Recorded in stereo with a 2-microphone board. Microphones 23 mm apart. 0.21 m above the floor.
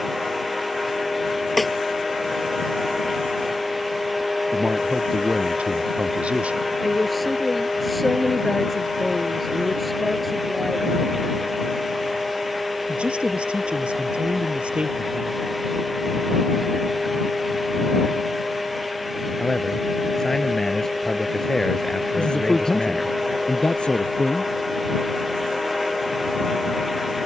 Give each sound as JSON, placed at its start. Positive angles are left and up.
{"t": 1.6, "sound": "a snare drum", "side_deg": 5}
{"t": 4.5, "sound": "a man speaking", "side_deg": -65}
{"t": 6.8, "sound": "a woman speaking", "side_deg": 5}
{"t": 12.9, "sound": "a woman speaking", "side_deg": -55}
{"t": 19.4, "sound": "a man speaking", "side_deg": 20}
{"t": 22.2, "sound": "a man speaking", "side_deg": 40}